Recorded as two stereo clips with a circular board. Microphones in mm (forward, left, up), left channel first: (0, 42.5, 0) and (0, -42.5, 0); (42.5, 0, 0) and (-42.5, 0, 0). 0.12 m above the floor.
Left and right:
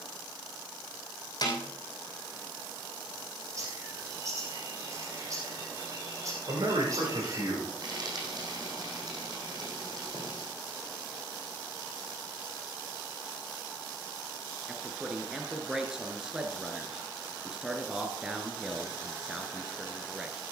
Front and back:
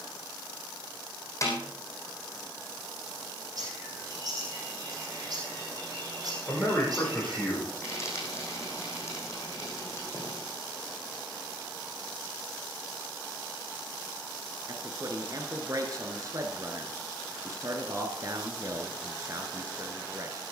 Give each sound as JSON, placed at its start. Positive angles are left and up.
{"t": 1.4, "sound": "a snare drum", "azimuth_deg": 55, "distance_m": 3.5}
{"t": 3.5, "sound": "a bird", "azimuth_deg": -140, "distance_m": 6.0}
{"t": 6.5, "sound": "a man speaking", "azimuth_deg": -70, "distance_m": 8.5}
{"t": 7.8, "sound": "frying", "azimuth_deg": -55, "distance_m": 4.0}
{"t": 14.7, "sound": "a man speaking", "azimuth_deg": -170, "distance_m": 2.0}